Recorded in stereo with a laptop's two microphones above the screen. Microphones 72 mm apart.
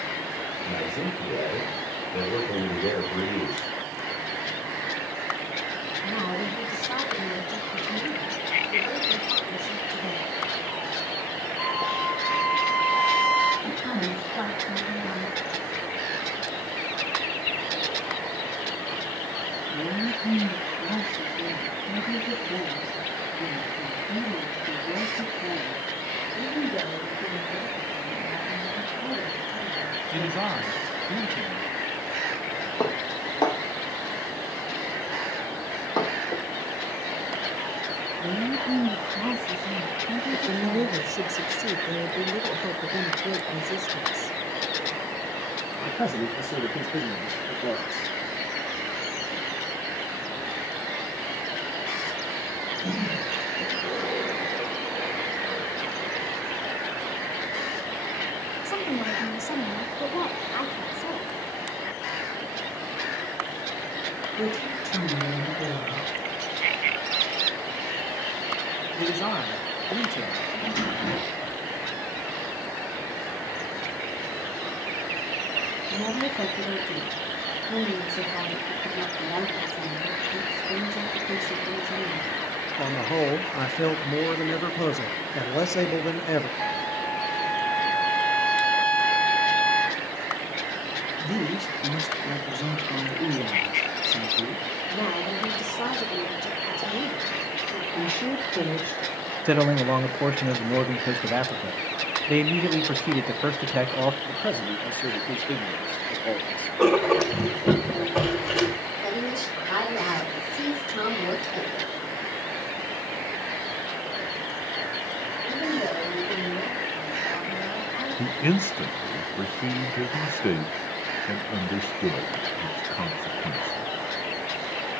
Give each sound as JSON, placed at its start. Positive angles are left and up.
{"t": 0.6, "sound": "a man speaking", "side_deg": 85, "distance_m": 5.0}
{"t": 6.0, "sound": "a woman speaking", "side_deg": 70, "distance_m": 6.5}
{"t": 11.6, "sound": "a trumpet", "side_deg": 35, "distance_m": 3.5}
{"t": 13.6, "sound": "a woman speaking", "side_deg": 10, "distance_m": 4.0}
{"t": 19.7, "sound": "a woman speaking", "side_deg": 65, "distance_m": 7.0}
{"t": 26.4, "sound": "a woman speaking", "side_deg": 45, "distance_m": 3.0}
{"t": 30.1, "sound": "a man speaking", "side_deg": -20, "distance_m": 1.6}
{"t": 32.8, "sound": "dishes clattering", "side_deg": 80, "distance_m": 1.7}
{"t": 38.2, "sound": "a woman speaking", "side_deg": -10, "distance_m": 2.0}
{"t": 40.3, "sound": "a woman speaking", "side_deg": -55, "distance_m": 0.9}
{"t": 45.8, "sound": "a man speaking", "side_deg": 40, "distance_m": 1.1}
{"t": 52.8, "sound": "a toilet flushing", "side_deg": 5, "distance_m": 5.0}
{"t": 58.6, "sound": "a woman speaking", "side_deg": 40, "distance_m": 1.4}
{"t": 64.4, "sound": "a woman speaking", "side_deg": 50, "distance_m": 4.0}
{"t": 69.0, "sound": "a man speaking", "side_deg": 40, "distance_m": 1.8}
{"t": 70.5, "sound": "a drawer", "side_deg": 85, "distance_m": 6.5}
{"t": 75.9, "sound": "a woman speaking", "side_deg": 40, "distance_m": 2.5}
{"t": 82.8, "sound": "a man speaking", "side_deg": 45, "distance_m": 0.5}
{"t": 86.6, "sound": "a trumpet", "side_deg": 15, "distance_m": 0.8}
{"t": 91.2, "sound": "a man speaking", "side_deg": 0, "distance_m": 1.3}
{"t": 94.9, "sound": "a woman speaking", "side_deg": 70, "distance_m": 2.5}
{"t": 97.9, "sound": "a woman speaking", "side_deg": 25, "distance_m": 3.0}
{"t": 99.5, "sound": "a man speaking", "side_deg": -20, "distance_m": 0.8}
{"t": 104.2, "sound": "a man speaking", "side_deg": 20, "distance_m": 0.5}
{"t": 106.8, "sound": "writing", "side_deg": 5, "distance_m": 2.5}
{"t": 109.0, "sound": "a woman speaking", "side_deg": 85, "distance_m": 4.5}
{"t": 115.4, "sound": "a woman speaking", "side_deg": 80, "distance_m": 5.0}
{"t": 118.2, "sound": "a man speaking", "side_deg": 30, "distance_m": 0.5}